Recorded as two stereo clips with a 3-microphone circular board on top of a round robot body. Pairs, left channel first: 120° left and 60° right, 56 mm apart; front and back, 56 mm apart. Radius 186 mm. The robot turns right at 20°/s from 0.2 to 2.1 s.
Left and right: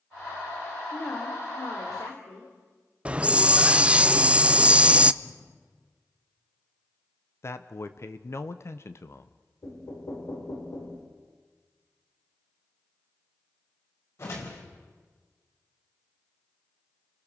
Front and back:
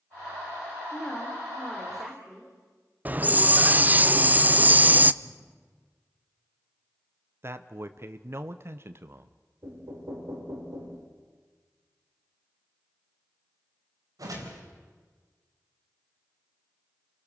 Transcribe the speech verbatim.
No, no exactly. That boy paid no attention to him.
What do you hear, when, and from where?
0.9 s a woman speaking: 65° left, 4 m; by 2.5 s 90° left, 4 m
3.0 s a hiss: 125° right, 0.7 m
5.2 s a cupboard door: 140° left, 8 m
7.4 s a man speaking: 150° left, 1.2 m
9.6 s knocking: 150° left, 4.5 m
14.2 s a whoosh: 160° left, 5 m